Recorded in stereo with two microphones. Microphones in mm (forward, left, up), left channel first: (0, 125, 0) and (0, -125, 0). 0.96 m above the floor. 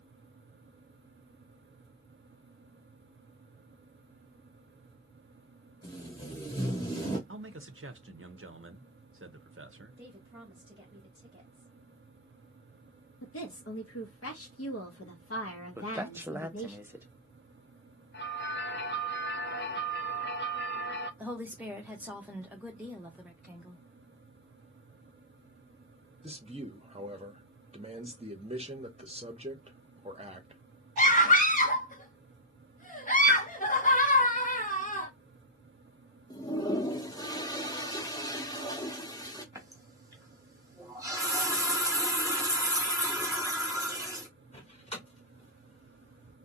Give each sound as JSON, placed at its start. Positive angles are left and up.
{"t": 5.8, "sound": "tape being pulled", "side_deg": 15, "distance_m": 1.5}
{"t": 7.3, "sound": "a man speaking", "side_deg": -55, "distance_m": 0.6}
{"t": 10.0, "sound": "a woman speaking", "side_deg": -25, "distance_m": 1.4}
{"t": 13.2, "sound": "a woman speaking", "side_deg": 65, "distance_m": 0.7}
{"t": 15.8, "sound": "a man speaking", "side_deg": -10, "distance_m": 0.6}
{"t": 18.1, "sound": "a bell", "side_deg": 45, "distance_m": 0.5}
{"t": 21.2, "sound": "a woman speaking", "side_deg": -5, "distance_m": 0.9}
{"t": 26.2, "sound": "a man speaking", "side_deg": -25, "distance_m": 0.8}
{"t": 31.0, "sound": "a scream", "side_deg": 30, "distance_m": 0.9}
{"t": 36.3, "sound": "a toilet flushing", "side_deg": 15, "distance_m": 0.5}
{"t": 39.5, "sound": "a running tap", "side_deg": -15, "distance_m": 0.7}
{"t": 44.5, "sound": "a door slam", "side_deg": 25, "distance_m": 1.3}